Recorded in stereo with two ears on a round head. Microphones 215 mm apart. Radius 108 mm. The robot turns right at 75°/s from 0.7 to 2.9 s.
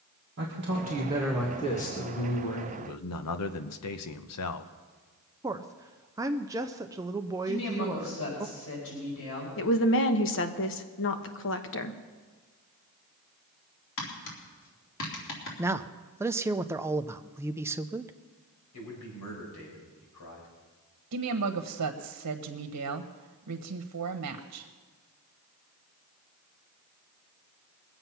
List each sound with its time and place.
0.4 s a man speaking: 50° right, 1.6 m; by 2.7 s 100° left, 1.6 m
2.8 s a man speaking: 75° left (ahead or behind), 0.9 m; by 4.7 s 70° left (ahead or behind), 0.9 m
5.4 s a woman speaking: 15° right (ahead or behind), 0.5 m
7.5 s a woman speaking: 60° left (ahead or behind), 4.5 m
9.6 s a woman speaking: 55° left (ahead or behind), 1.1 m
14.0 s tapping: 55° left (ahead or behind), 3 m
15.6 s a man speaking: 10° right (ahead or behind), 0.5 m
18.7 s a man speaking: 80° left, 5.5 m
21.1 s a woman speaking: 75° right (ahead or behind), 1.1 m